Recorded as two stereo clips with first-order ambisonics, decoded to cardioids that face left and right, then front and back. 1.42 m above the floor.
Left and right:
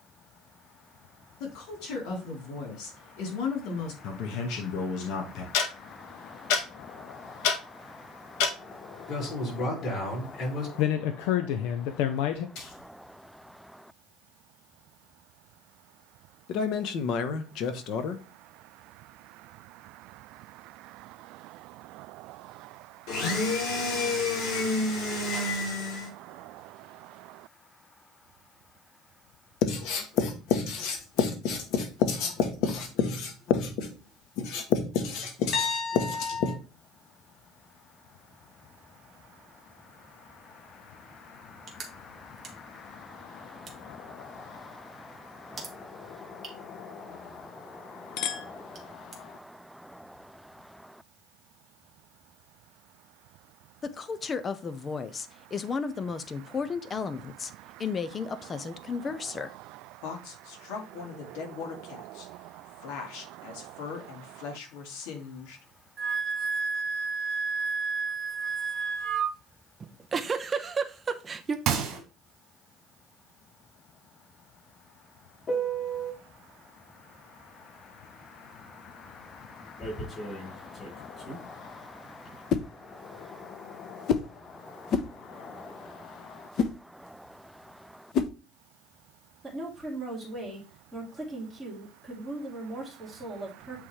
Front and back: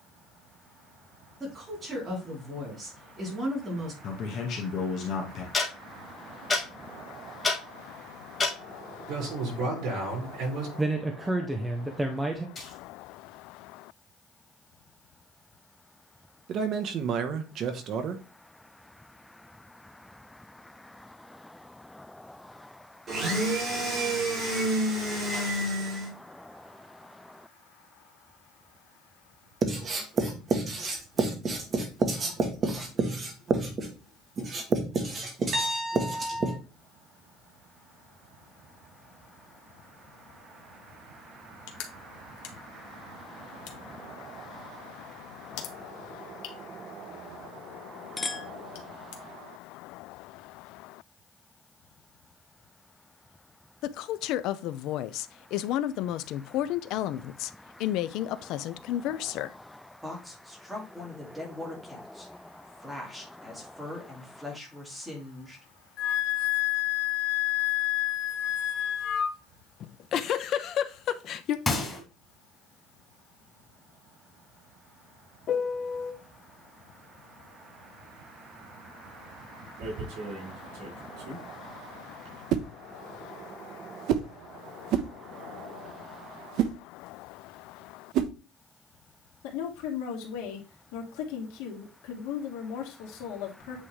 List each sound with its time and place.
1.4 s a woman speaking: 110° left, 3.5 m
4.0 s a man speaking: 55° left, 1.3 m
5.5 s ticking: 80° left, 1.7 m
9.1 s a man speaking: 140° left, 5.5 m
10.8 s a man speaking: 100° left, 0.6 m
12.6 s a splash: 75° left, 2.5 m
16.5 s a man speaking: 130° left, 1.0 m
23.1 s a blender: 115° left, 3.5 m
29.6 s writing: 115° left, 1.3 m
35.5 s a piano: 120° left, 1.8 m
41.7 s crushing: 15° right, 1.4 m
48.2 s a clink: 75° left, 0.8 m
53.8 s a woman speaking: 25° left, 0.5 m
60.0 s a woman speaking: 95° left, 2 m
66.0 s a flute: 25° right, 0.9 m
69.8 s a giggle: 25° right, 0.5 m
71.7 s a gunshot: 80° right, 1.7 m
75.5 s a piano: 35° left, 1.1 m
79.8 s tearing paper: 160° left, 3.5 m
82.5 s a whoosh: 140° left, 0.9 m
89.4 s a woman speaking: 5° right, 2 m